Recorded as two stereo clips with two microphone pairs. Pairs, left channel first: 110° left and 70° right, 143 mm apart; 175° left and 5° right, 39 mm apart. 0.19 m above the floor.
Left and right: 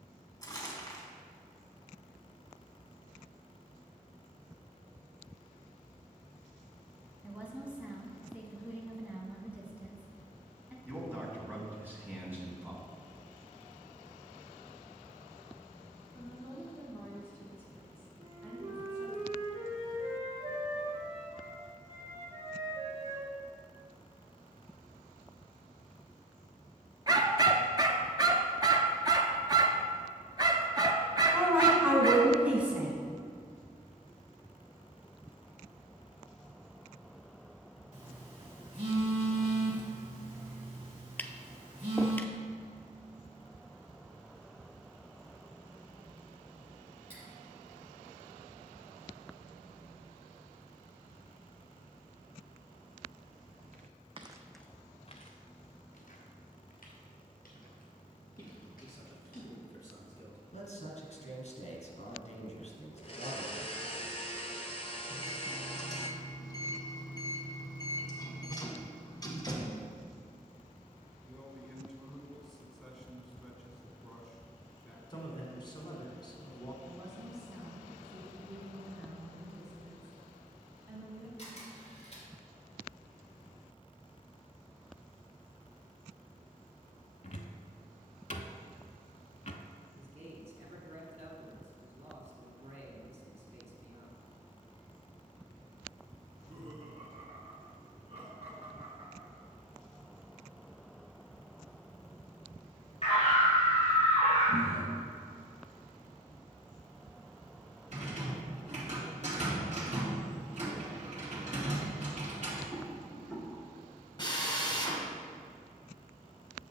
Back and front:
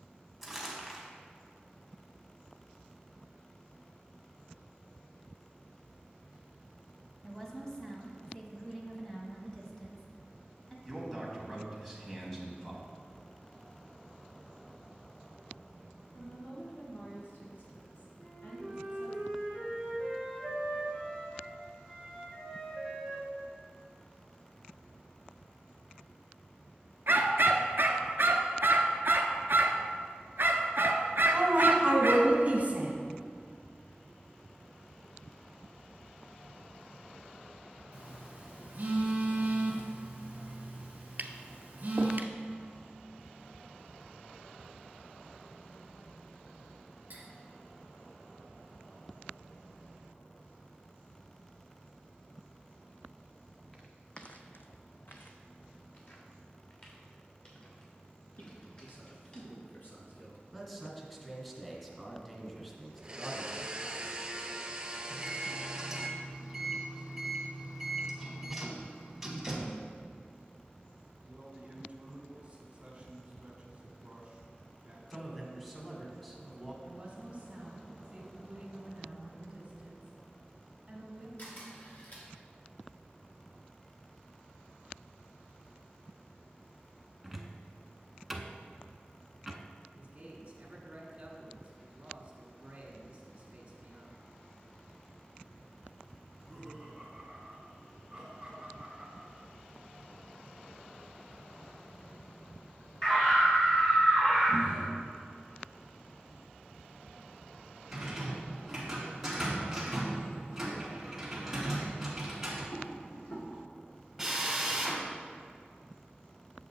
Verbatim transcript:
There was no sound, save the hooting of an owl in the distance. The old doctor rubbed his hands and thought. From the moment of the memorials to its roots, and its All right, I will, he said. But such extreme states are dangerous things to follow. Will the interminable succession of stretches of brush back? Some of them are so others. Walk the was no sound, save the hooting of an owl in the distance. And the wind.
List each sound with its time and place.
0.4 s crumpling: 90° left, 1.7 m
7.2 s a woman speaking: 130° right, 1.2 m
10.8 s a man speaking: 105° right, 1.6 m
16.1 s a woman speaking: straight behind, 2.5 m
18.2 s a flute: 105° right, 2.5 m
27.1 s a dog barking: 15° right, 0.7 m
31.3 s a woman speaking: straight ahead, 1.3 m
37.9 s a phone buzzing: 40° right, 1.9 m
41.2 s tapping: 25° left, 0.6 m
47.1 s cutlery clinking: 30° right, 2 m
53.7 s footsteps: 100° right, 1.0 m; by 59.4 s 115° left, 5 m
58.4 s a man speaking: 175° left, 3 m
60.5 s a man speaking: 95° left, 1.8 m
63.0 s a blender: 65° left, 0.8 m
65.1 s a microwave: 75° left, 1.3 m
69.5 s a thud: 145° right, 3 m
71.3 s a man speaking: 15° left, 1.1 m
75.1 s a man speaking: 90° left, 1.3 m
76.8 s a woman speaking: 35° right, 1.4 m
81.4 s a camera shutter: 145° left, 2 m
87.2 s a cupboard door: 85° left, 0.6 m
90.0 s a man speaking: 55° right, 1.8 m
96.3 s laughter: 70° right, 2.5 m
103.0 s a scream: 135° left, 2.5 m
107.9 s a rattle: 75° right, 2.5 m
112.7 s a rattle: 165° right, 2 m
114.2 s a drill: 80° left, 1.5 m